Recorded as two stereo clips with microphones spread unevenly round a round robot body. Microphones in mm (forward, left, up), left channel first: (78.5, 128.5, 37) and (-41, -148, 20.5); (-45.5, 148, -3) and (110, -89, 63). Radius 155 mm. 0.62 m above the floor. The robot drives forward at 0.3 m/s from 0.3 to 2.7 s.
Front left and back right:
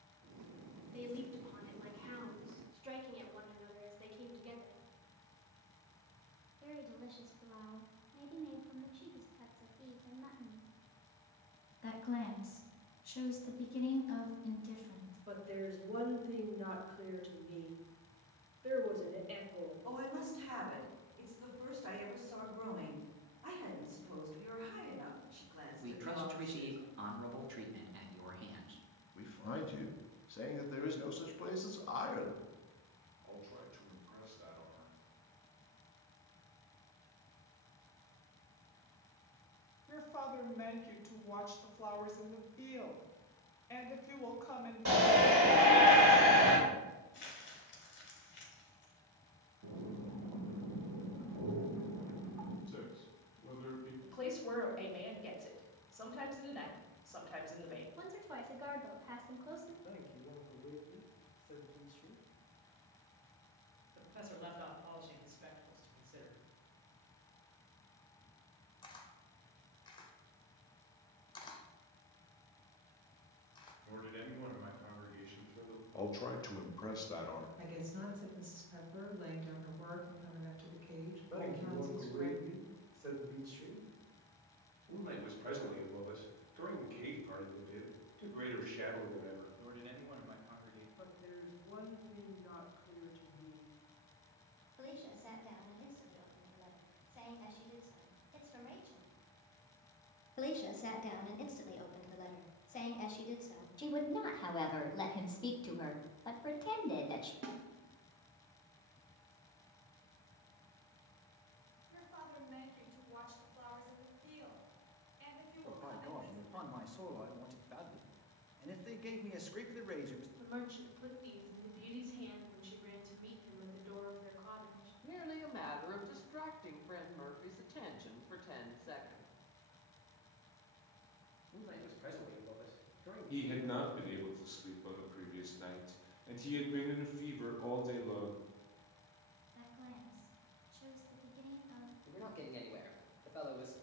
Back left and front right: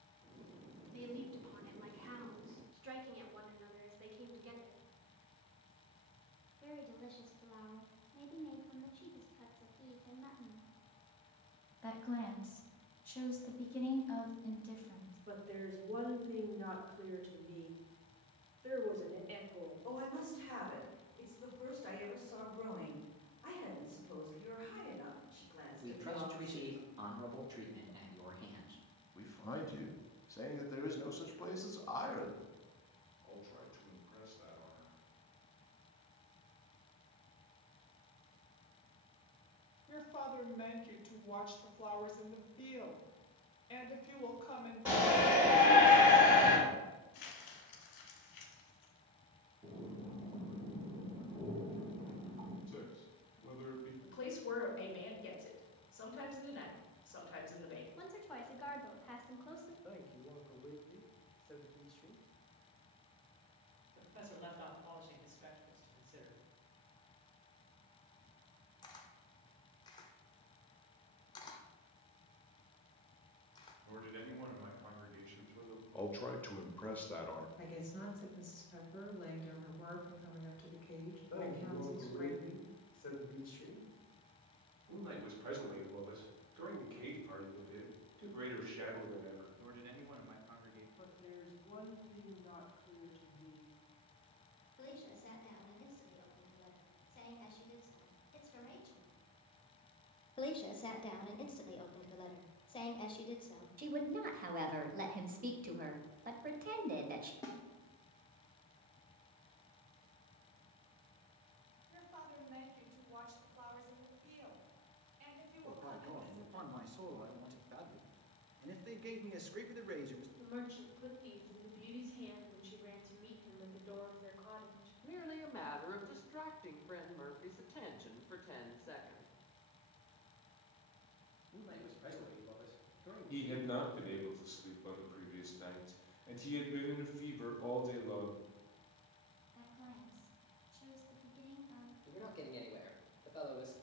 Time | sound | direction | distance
0.9 | a woman speaking | 30° right | 1.2 m
6.6 | a woman speaking | 170° left | 0.6 m
11.8 | a woman speaking | 80° left | 0.7 m
15.3 | a woman speaking | 120° right | 0.9 m
19.8 | a woman speaking | straight behind | 1.8 m
25.8 | a man speaking | 145° right | 0.8 m
29.1 | a man speaking | 75° left | 0.7 m
33.2 | a man speaking | 175° right | 1.6 m
39.9 | a woman speaking | 145° left | 0.7 m
44.9 | a shout | 150° right | 1.7 m
47.1 | crumpling | 125° left | 1.2 m
49.6 | breathing | 130° right | 0.9 m
52.7 | a man speaking | 140° left | 1.8 m
54.0 | a woman speaking | 160° left | 1.2 m
58.0 | a woman speaking | 175° right | 0.8 m
59.8 | a man speaking | 80° left | 0.6 m
64.0 | a man speaking | 120° right | 1.1 m
68.8 | a camera shutter | 130° left | 0.5 m
73.8 | a man speaking | 65° right | 2.0 m
75.9 | a man speaking | 130° left | 0.6 m
77.6 | a woman speaking | straight behind | 2 m
81.3 | a man speaking | 170° left | 1.8 m
84.9 | a man speaking | 70° right | 1.6 m
89.6 | a man speaking | 50° right | 0.9 m
91.0 | a woman speaking | 90° left | 0.7 m
94.8 | a woman speaking | 165° left | 1.2 m
100.4 | a woman speaking | 110° left | 0.6 m
103.8 | a woman speaking | straight ahead | 0.7 m
107.4 | a snare drum | 160° right | 0.6 m
111.9 | a woman speaking | 65° right | 2 m
115.6 | a man speaking | 30° right | 0.6 m
120.4 | a woman speaking | 145° right | 1.6 m
125.0 | a woman speaking | 130° left | 0.5 m
131.5 | a man speaking | 100° left | 1.3 m
133.3 | a man speaking | 135° left | 1.0 m
139.5 | a woman speaking | 145° right | 0.9 m
142.1 | a man speaking | 150° left | 0.8 m